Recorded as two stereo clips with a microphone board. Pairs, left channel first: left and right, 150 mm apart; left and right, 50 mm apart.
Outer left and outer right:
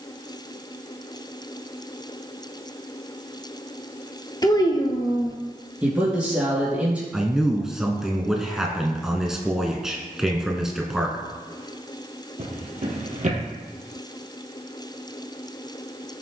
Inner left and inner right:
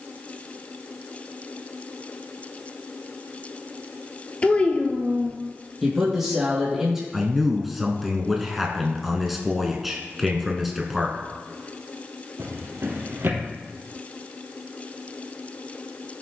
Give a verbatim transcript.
He put the salad into... I knew something would happen on this voyage, came from Mister Parker.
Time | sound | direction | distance
4.4 | a child speaking | 25° left (ahead or behind) | 1.4 m
5.8 | a man speaking | 10° right (ahead or behind) | 3.5 m
7.1 | a man speaking | 5° right (ahead or behind) | 1.1 m
12.4 | a drawer | 55° right (ahead or behind) | 2.5 m